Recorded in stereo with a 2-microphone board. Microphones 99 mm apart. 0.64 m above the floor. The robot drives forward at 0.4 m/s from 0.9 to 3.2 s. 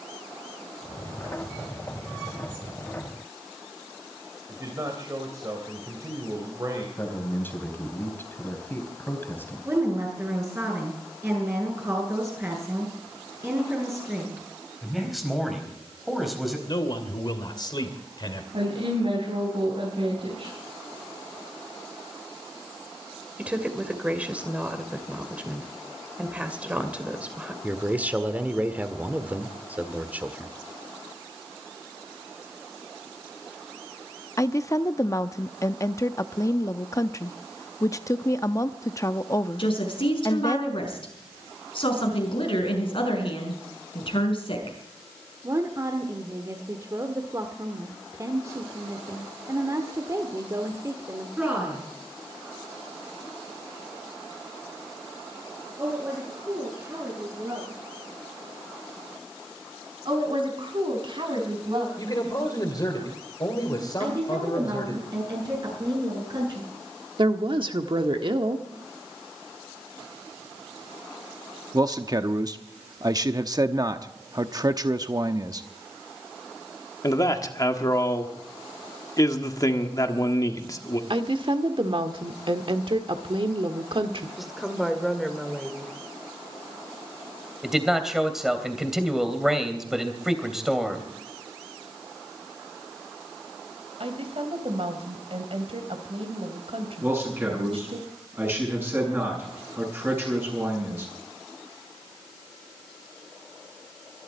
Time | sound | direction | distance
4.5 | a man speaking | 30° right (ahead or behind) | 3 m
7.0 | a man speaking | 20° left (ahead or behind) | 3 m
9.7 | a woman speaking | 25° right (ahead or behind) | 7 m
14.8 | a man speaking | centre (ahead or behind) | 4.5 m
16.7 | a man speaking | 45° left (ahead or behind) | 2 m
18.5 | a woman speaking | 65° right (ahead or behind) | 5.5 m
23.4 | a woman speaking | 15° right (ahead or behind) | 2.5 m
27.6 | a man speaking | 15° right (ahead or behind) | 1.5 m
34.4 | a woman speaking | 30° left (ahead or behind) | 0.7 m
39.6 | a woman speaking | 55° left (ahead or behind) | 5.5 m
45.4 | a woman speaking | 35° right (ahead or behind) | 1.5 m
51.4 | a woman speaking | 10° right (ahead or behind) | 6.5 m
55.8 | a woman speaking | 30° right (ahead or behind) | 10 m
60.0 | a woman speaking | 55° right (ahead or behind) | 5 m
62.0 | a man speaking | 40° left (ahead or behind) | 3 m
64.0 | a woman speaking | 45° right (ahead or behind) | 10 m
67.2 | a woman speaking | 55° right (ahead or behind) | 1.5 m
71.7 | a man speaking | 40° right (ahead or behind) | 0.9 m
77.0 | a man speaking | 35° left (ahead or behind) | 1.7 m
81.1 | a woman speaking | 55° right (ahead or behind) | 1.6 m
84.4 | a woman speaking | centre (ahead or behind) | 1.9 m
87.6 | a man speaking | 5° right (ahead or behind) | 2.5 m
94.0 | a woman speaking | 70° right (ahead or behind) | 3 m
97.0 | a man speaking | 20° right (ahead or behind) | 7.5 m